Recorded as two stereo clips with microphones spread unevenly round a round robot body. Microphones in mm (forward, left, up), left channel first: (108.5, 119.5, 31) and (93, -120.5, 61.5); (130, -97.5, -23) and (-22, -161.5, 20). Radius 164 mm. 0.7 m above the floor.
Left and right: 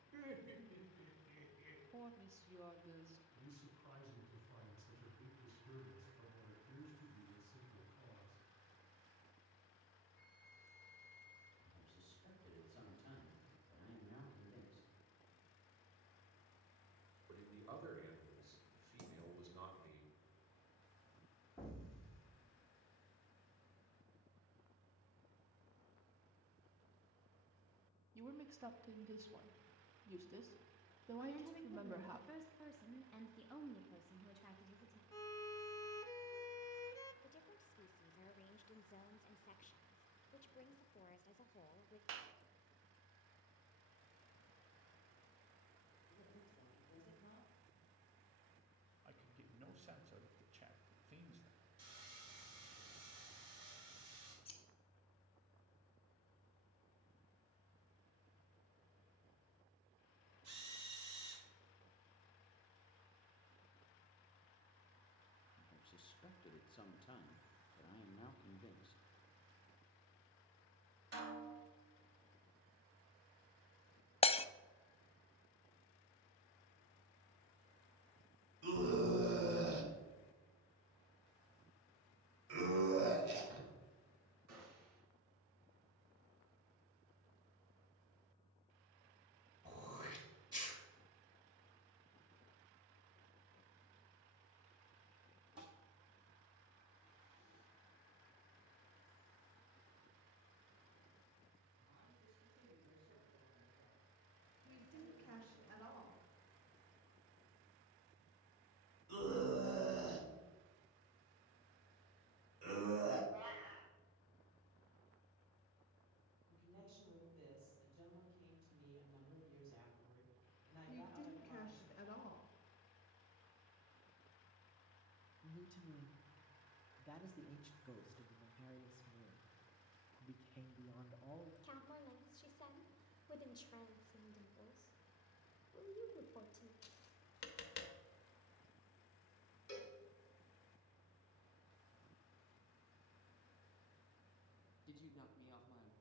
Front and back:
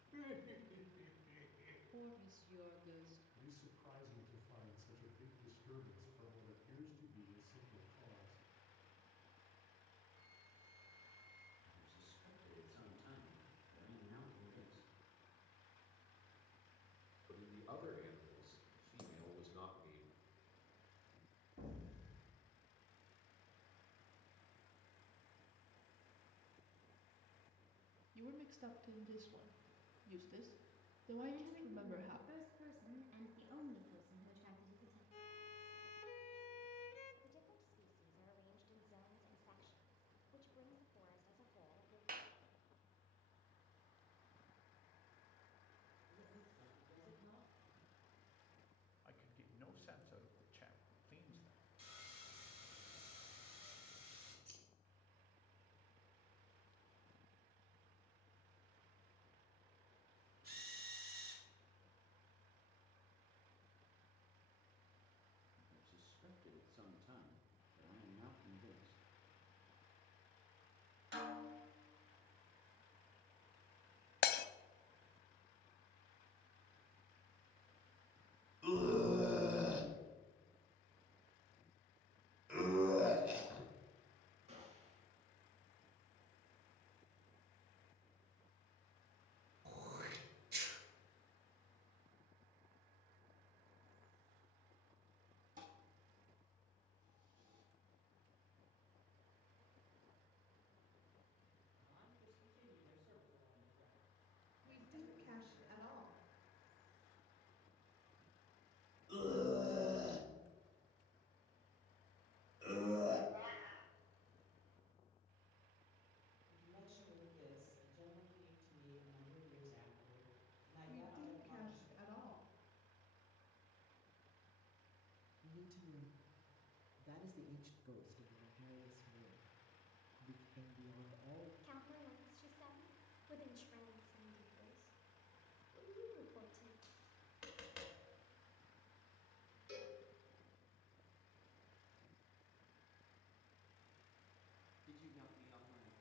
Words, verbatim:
What is your guess? It is surprising to find such a big disturbance from what appears to be a simple cause. I've suspected it some time, but I am now convinced. But in the other animals, the female was not made. You were mixed up in this one. Eustace, though I don't remember how. The first person and the only person who attracted his attention. The different species are arranged in zones and sections, which brings the forest as a whole with... Does it not? I could get no sense out of the chat between them. I've suspected it some time, but I am now convinced. We didn't catch it at all. In connection with this, a gentleman came to me a number of years afterward, and I got out of the car. We didn't catch it at all. Lieutenant, that is the ancient ghost of the nefarious Mary, who became beyond all... Count Marlanx, she said, with entrancing dimples. What will you report to me? Did you lock me out, Mike?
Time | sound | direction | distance
0.1 | laughter | 100° right | 1.9 m
1.9 | a woman speaking | 175° right | 0.6 m
3.3 | a man speaking | 80° right | 4.5 m
10.2 | a flute | 135° right | 1.9 m
11.6 | a man speaking | 165° right | 2.5 m
17.3 | a man speaking | 95° right | 2 m
19.0 | a dropped coin | 95° right | 1.6 m
21.6 | an explosion | 160° left | 1.1 m
28.1 | a woman speaking | 175° right | 0.6 m
31.2 | a woman speaking | 160° left | 0.5 m
35.1 | a violin | 15° left | 0.6 m
37.2 | a woman speaking | 60° left | 0.5 m
42.1 | a clap | 120° right | 0.5 m
46.1 | a woman speaking | 130° left | 1.2 m
49.0 | a man speaking | 35° right | 0.9 m
51.8 | sawing | 95° right | 3.5 m
54.5 | scissors | 140° left | 1.0 m
60.4 | a drill | 135° right | 2 m
65.6 | a man speaking | 125° left | 0.5 m
71.1 | a snare drum | 155° right | 2 m
74.2 | breaking glass | 20° left | 0.5 m
78.6 | a scream | 70° right | 3 m
84.5 | a gunshot | 115° right | 1.9 m
89.7 | throat clearing | 170° right | 0.9 m
95.6 | a thud | 175° right | 1.5 m
101.8 | a man speaking | 145° right | 2 m
104.6 | a woman speaking | 130° right | 2.5 m
109.1 | a scream | 85° right | 4.5 m
113.3 | a cat meowing | 90° right | 3 m
116.5 | a woman speaking | 100° right | 4 m
120.9 | a woman speaking | 95° left | 0.9 m
125.4 | a man speaking | 165° left | 0.6 m
131.6 | a woman speaking | 70° left | 0.8 m
136.8 | tapping | 105° left | 0.8 m
139.7 | a cowbell | 160° left | 1.9 m
144.9 | a man speaking | 65° left | 1.2 m